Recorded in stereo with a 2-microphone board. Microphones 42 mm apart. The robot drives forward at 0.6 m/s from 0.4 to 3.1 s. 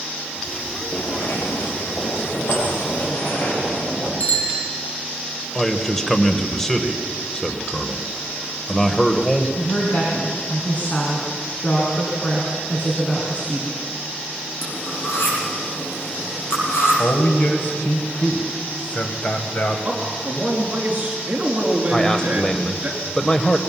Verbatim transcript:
I have just come into the city, said the colonel, and I heard all... He heard Beckman, and he sighed, draw a quick breath, as if about to speak. Oh, yes, indeed, said that thou... Oh, one place in a whirlwind. I asked lamely, but my heart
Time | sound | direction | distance
0.9 | footsteps | 85° left | 3.5 m
4.2 | a bicycle bell | 45° left (ahead or behind) | 3.5 m
5.5 | a man speaking | 10° left (ahead or behind) | 1.1 m
9.6 | a woman speaking | 35° left (ahead or behind) | 3.5 m
14.6 | cutlery clinking | 65° left (ahead or behind) | 6.5 m
17.0 | a man speaking | 50° left (ahead or behind) | 1.8 m
19.9 | a man speaking | 25° right (ahead or behind) | 3.5 m
21.9 | a man speaking | 20° left (ahead or behind) | 1.0 m